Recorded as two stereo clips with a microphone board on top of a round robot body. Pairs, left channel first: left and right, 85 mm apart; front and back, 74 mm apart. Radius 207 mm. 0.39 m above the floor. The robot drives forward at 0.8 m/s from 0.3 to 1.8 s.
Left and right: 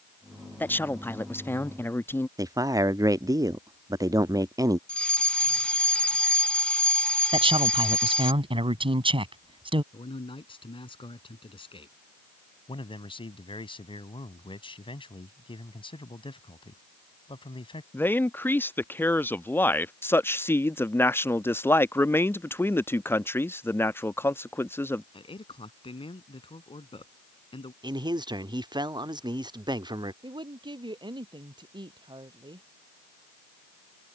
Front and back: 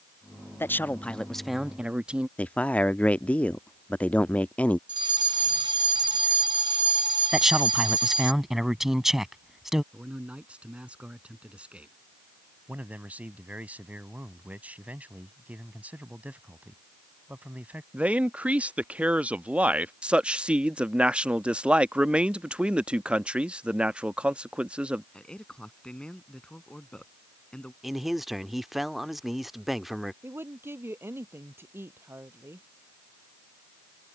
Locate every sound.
0.6 s a man speaking: 35° left; by 2.3 s 120° left
2.4 s a man speaking: 65° right
4.9 s a fire alarm: 170° left
7.3 s a man speaking: 95° right
9.9 s a man speaking: 105° left
12.7 s a man speaking: 110° left
17.9 s a man speaking: 125° left
20.0 s a man speaking: 120° left
25.1 s a man speaking: 80° left
27.8 s a man speaking: 95° right
30.2 s a woman speaking: 120° right